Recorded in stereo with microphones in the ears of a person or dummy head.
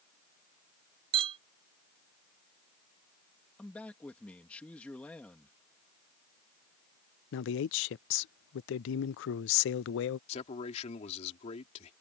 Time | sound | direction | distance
1.1 | a clink | 30° right (ahead or behind) | ?
3.6 | a man speaking | 5° left (ahead or behind) | ?
7.3 | a man speaking | 75° left (ahead or behind) | ?
10.3 | a man speaking | 35° left (ahead or behind) | ?